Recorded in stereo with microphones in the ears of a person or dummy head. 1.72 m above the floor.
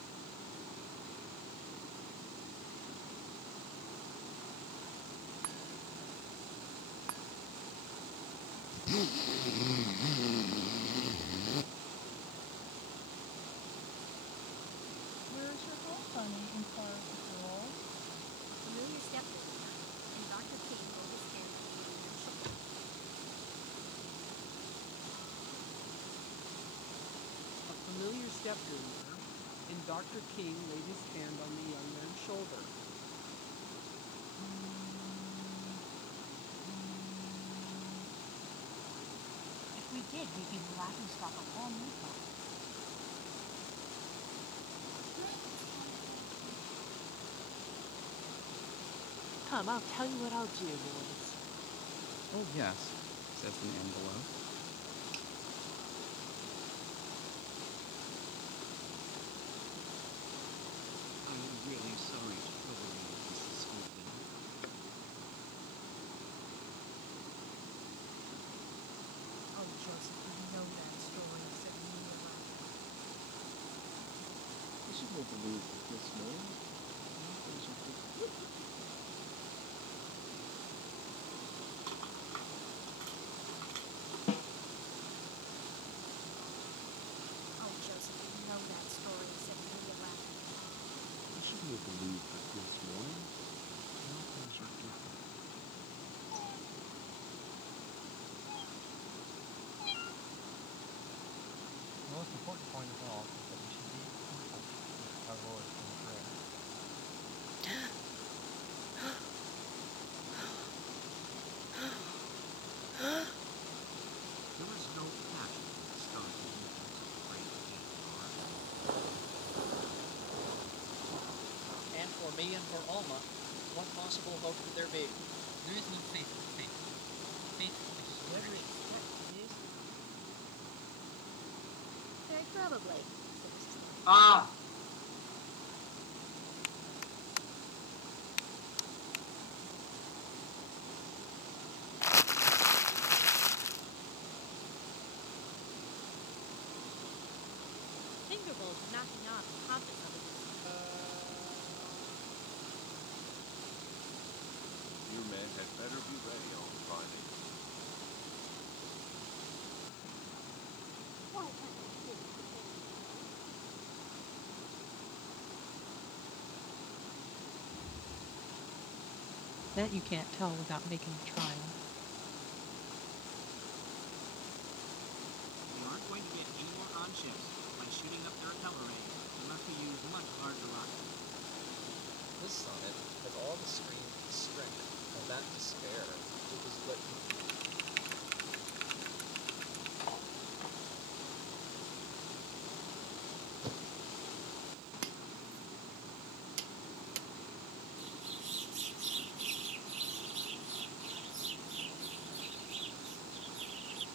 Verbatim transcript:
Stepdaughter, and Doctor King laid his hand on the young man's shoulder. If we did, we'd be the laughing stock of all Newport. Come, I'll tell you what I'll do, boys. Oh, yes, says the man below. Believe this man. Oh, Joseph, you know that story, said Amelia laughing. You shouldn't have believed that this morning. Now things are different. The most important point of all is that we should be our Lord in prayer. There was no passion that started the influence of the great King Arthur. And for me and for Alma, what possible hope could there be? There is no faith for faith. Faith which is never expected. Very probably. Ah! Knocking off the confidence of it. You men had better be ready on Friday. That you can't tell without making a trial. We aren't going to get any more on ships by shooting up their repeller rays unless we use much larger rockets. This sonnet has all the strength of that despair that was what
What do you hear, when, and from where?
5.4 s a chime: 55° right (ahead or behind)
8.7 s a zipper: 45° left (ahead or behind)
15.3 s a woman speaking: 35° left (ahead or behind)
18.5 s a woman speaking: 85° right
22.4 s a door slam: 65° right (ahead or behind)
27.7 s a woman speaking: 35° left (ahead or behind)
34.4 s a phone buzzing: 40° left (ahead or behind)
39.8 s a woman speaking: 5° left (ahead or behind)
45.2 s a child speaking: 80° right
49.5 s a woman speaking: 10° left (ahead or behind)
52.3 s a man speaking: 60° left (ahead or behind)
55.1 s a finger snap: 45° right (ahead or behind)
61.3 s a woman speaking: 45° right (ahead or behind)
64.6 s a thud: 50° left (ahead or behind)
69.5 s a woman speaking: 80° right
74.9 s a man speaking: 30° right (ahead or behind)
78.2 s laughter: 40° left (ahead or behind)
81.9 s a rattle: 85° right
84.3 s a snare drum: 35° left (ahead or behind)
87.6 s a woman speaking: 75° right (ahead or behind)
91.3 s a man speaking: 15° right (ahead or behind)
96.3 s a cat meowing: 65° left (ahead or behind)
102.1 s a man speaking: 5° right (ahead or behind)
107.6 s a gasp: centre (ahead or behind)
114.6 s a man speaking: 75° right (ahead or behind)
118.4 s footsteps: 45° right (ahead or behind); by 121.8 s 25° right (ahead or behind)
121.9 s a man speaking: 35° left (ahead or behind)
125.6 s a man speaking: 55° right (ahead or behind)
128.2 s a woman speaking: 75° right (ahead or behind)
132.3 s a woman speaking: 75° right (ahead or behind)
134.1 s a scream: 25° left (ahead or behind)
136.6 s a clap: 50° left (ahead or behind)
142.0 s crumpling: 15° left (ahead or behind)
148.3 s a woman speaking: 40° left (ahead or behind)
150.7 s a guitar: 45° right (ahead or behind)
155.1 s a man speaking: 30° left (ahead or behind)
161.3 s a woman speaking: 20° left (ahead or behind)
167.7 s footsteps: 10° left (ahead or behind); by 170.3 s 15° left (ahead or behind)
169.8 s a woman speaking: 5° left (ahead or behind)
171.4 s a snare drum: 45° left (ahead or behind)
175.7 s a man speaking: 90° right
182.4 s a man speaking: 20° right (ahead or behind)
187.3 s typing on a keyboard: 65° right (ahead or behind)
190.0 s cutlery clinking: 45° left (ahead or behind)
193.6 s a whoosh: 25° right (ahead or behind)
195.0 s chopping: 65° right (ahead or behind)
198.0 s a bird: 40° right (ahead or behind)